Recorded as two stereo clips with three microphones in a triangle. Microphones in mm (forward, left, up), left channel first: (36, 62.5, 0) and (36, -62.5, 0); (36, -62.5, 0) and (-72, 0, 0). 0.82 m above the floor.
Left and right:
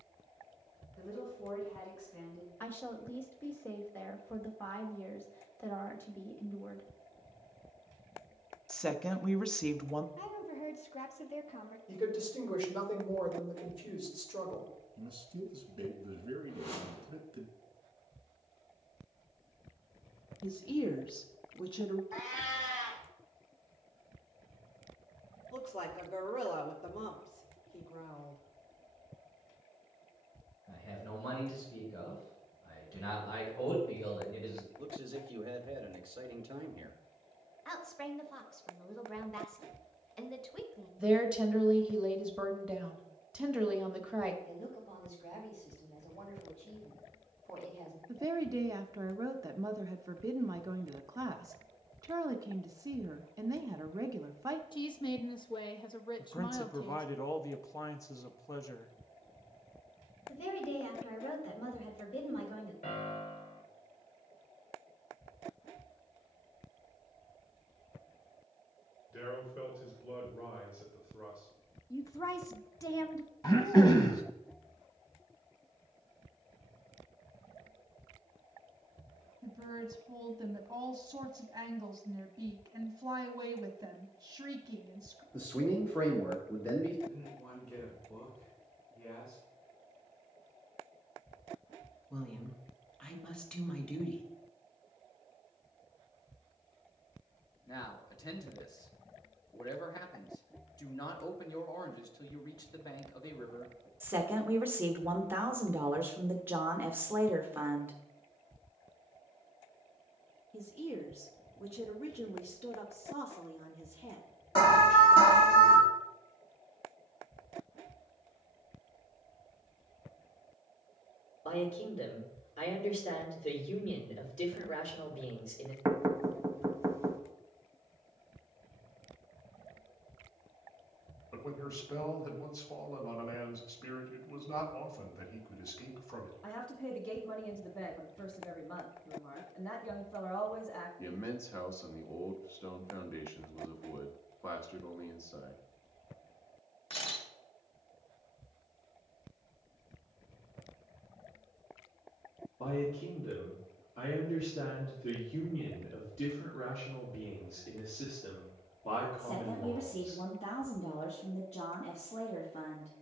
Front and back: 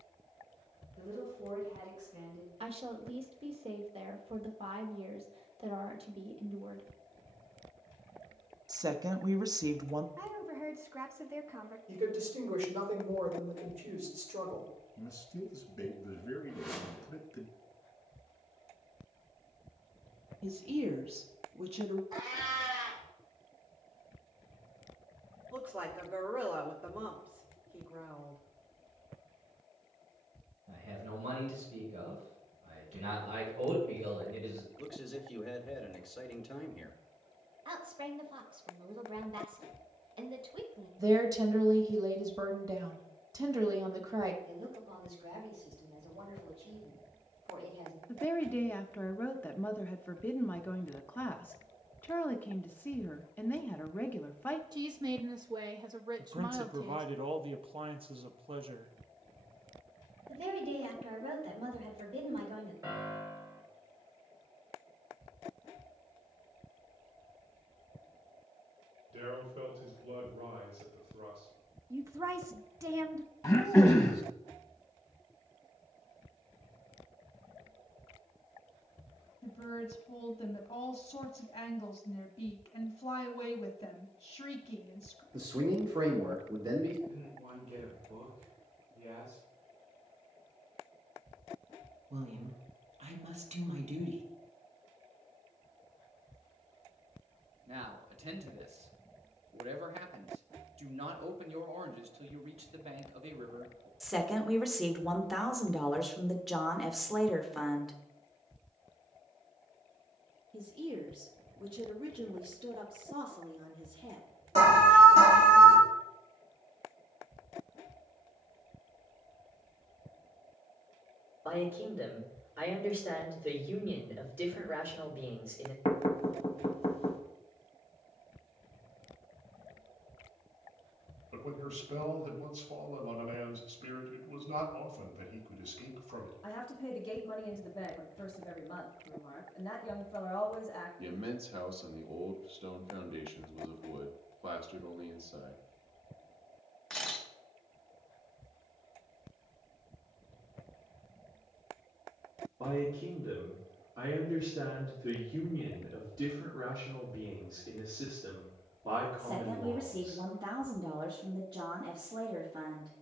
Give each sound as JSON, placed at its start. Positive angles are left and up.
{"t": 1.0, "sound": "a woman speaking", "azimuth_deg": 150, "distance_m": 3.5}
{"t": 2.6, "sound": "a woman speaking", "azimuth_deg": 155, "distance_m": 1.2}
{"t": 8.7, "sound": "a woman speaking", "azimuth_deg": 170, "distance_m": 0.6}
{"t": 10.2, "sound": "a woman speaking", "azimuth_deg": 85, "distance_m": 1.0}
{"t": 11.9, "sound": "a woman speaking", "azimuth_deg": 135, "distance_m": 2.5}
{"t": 15.0, "sound": "a man speaking", "azimuth_deg": -80, "distance_m": 1.2}
{"t": 16.5, "sound": "a whoosh", "azimuth_deg": 60, "distance_m": 2.5}
{"t": 20.4, "sound": "a woman speaking", "azimuth_deg": 130, "distance_m": 1.2}
{"t": 22.1, "sound": "a cat meowing", "azimuth_deg": 95, "distance_m": 3.0}
{"t": 25.5, "sound": "a woman speaking", "azimuth_deg": 75, "distance_m": 1.7}
{"t": 30.7, "sound": "a man speaking", "azimuth_deg": 150, "distance_m": 2.5}
{"t": 34.8, "sound": "a man speaking", "azimuth_deg": -110, "distance_m": 0.9}
{"t": 37.6, "sound": "a woman speaking", "azimuth_deg": 175, "distance_m": 1.2}
{"t": 41.0, "sound": "a woman speaking", "azimuth_deg": -170, "distance_m": 1.1}
{"t": 44.4, "sound": "a woman speaking", "azimuth_deg": 115, "distance_m": 3.5}
{"t": 48.1, "sound": "a woman speaking", "azimuth_deg": -85, "distance_m": 0.5}
{"t": 54.7, "sound": "a woman speaking", "azimuth_deg": 115, "distance_m": 0.7}
{"t": 56.2, "sound": "a man speaking", "azimuth_deg": 140, "distance_m": 0.6}
{"t": 60.3, "sound": "a woman speaking", "azimuth_deg": 120, "distance_m": 2.5}
{"t": 62.8, "sound": "a piano", "azimuth_deg": 90, "distance_m": 2.0}
{"t": 69.1, "sound": "a man speaking", "azimuth_deg": 150, "distance_m": 1.6}
{"t": 71.9, "sound": "a woman speaking", "azimuth_deg": 115, "distance_m": 0.7}
{"t": 73.4, "sound": "throat clearing", "azimuth_deg": 30, "distance_m": 1.2}
{"t": 79.4, "sound": "a woman speaking", "azimuth_deg": -45, "distance_m": 0.9}
{"t": 85.3, "sound": "a man speaking", "azimuth_deg": 150, "distance_m": 1.0}
{"t": 87.0, "sound": "a man speaking", "azimuth_deg": 155, "distance_m": 2.5}
{"t": 92.1, "sound": "a woman speaking", "azimuth_deg": 170, "distance_m": 1.1}
{"t": 97.7, "sound": "a man speaking", "azimuth_deg": 140, "distance_m": 1.1}
{"t": 104.0, "sound": "a woman speaking", "azimuth_deg": -125, "distance_m": 1.0}
{"t": 110.5, "sound": "a woman speaking", "azimuth_deg": 110, "distance_m": 1.9}
{"t": 114.5, "sound": "an alarm", "azimuth_deg": 130, "distance_m": 2.5}
{"t": 121.5, "sound": "a man speaking", "azimuth_deg": 75, "distance_m": 2.5}
{"t": 125.8, "sound": "knocking", "azimuth_deg": -25, "distance_m": 0.7}
{"t": 131.3, "sound": "a man speaking", "azimuth_deg": 150, "distance_m": 2.0}
{"t": 136.4, "sound": "a woman speaking", "azimuth_deg": 25, "distance_m": 1.2}
{"t": 141.0, "sound": "a man speaking", "azimuth_deg": 150, "distance_m": 1.0}
{"t": 146.9, "sound": "a camera shutter", "azimuth_deg": 55, "distance_m": 1.5}
{"t": 152.6, "sound": "a man speaking", "azimuth_deg": 100, "distance_m": 2.0}
{"t": 159.2, "sound": "a woman speaking", "azimuth_deg": 105, "distance_m": 1.5}